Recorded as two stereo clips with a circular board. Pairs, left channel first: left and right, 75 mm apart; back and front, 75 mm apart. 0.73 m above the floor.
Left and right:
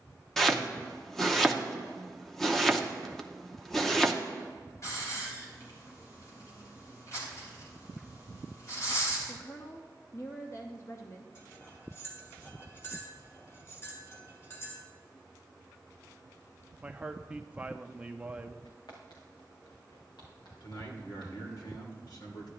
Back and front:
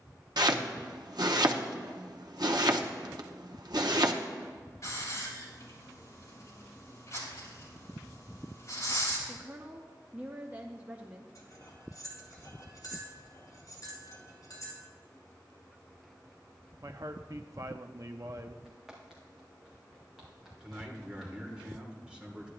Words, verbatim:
The colonel, nearer than his regiment, my heart beat violently while I... Tonight we are near camp, December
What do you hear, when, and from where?
0.4 s chopping: 5° left, 0.7 m
4.8 s a hiss: 135° left, 3 m
9.3 s a woman speaking: 60° left, 0.8 m
11.3 s cutlery clinking: 145° left, 2 m
16.8 s a man speaking: 20° right, 0.6 m
18.6 s footsteps: 90° left, 2.5 m; by 21.6 s 85° left, 6 m
20.6 s a man speaking: 75° left, 2.5 m